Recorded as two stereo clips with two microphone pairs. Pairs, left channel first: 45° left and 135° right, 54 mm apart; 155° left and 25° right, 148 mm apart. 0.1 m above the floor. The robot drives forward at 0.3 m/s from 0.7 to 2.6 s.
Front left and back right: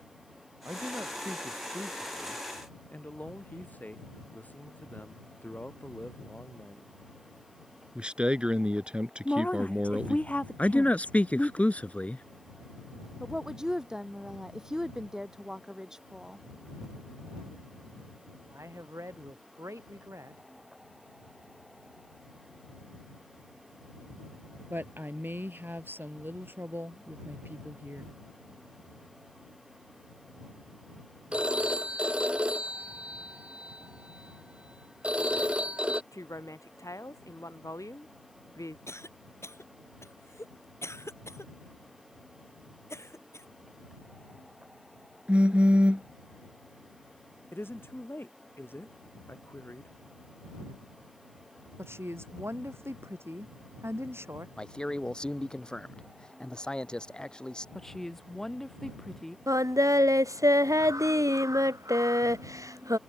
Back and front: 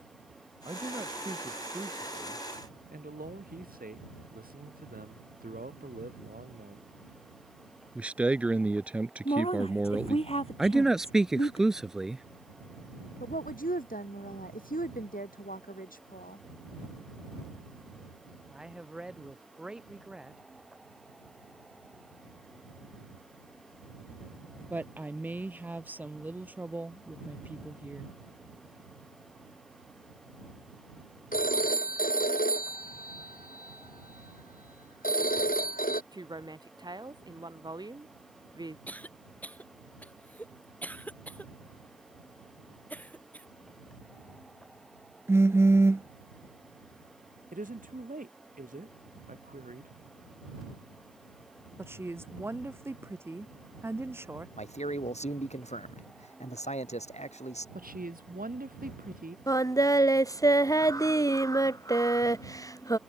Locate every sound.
0.7 s a man speaking: 85° right
2.9 s a man speaking: 15° right
8.0 s a man speaking: 90° right
9.2 s a woman speaking: 110° left
10.6 s a man speaking: 55° left
13.2 s a woman speaking: 145° left
18.5 s a man speaking: 110° right
24.7 s a woman speaking: 100° right
31.3 s a phone ringing: 155° left
36.1 s a woman speaking: 35° left
38.9 s a cough: 75° left
45.3 s a phone buzzing: 80° right
47.5 s a woman speaking: straight ahead
51.8 s a woman speaking: 100° right
54.6 s a man speaking: 115° left
57.8 s a woman speaking: 40° right
59.5 s singing: 135° right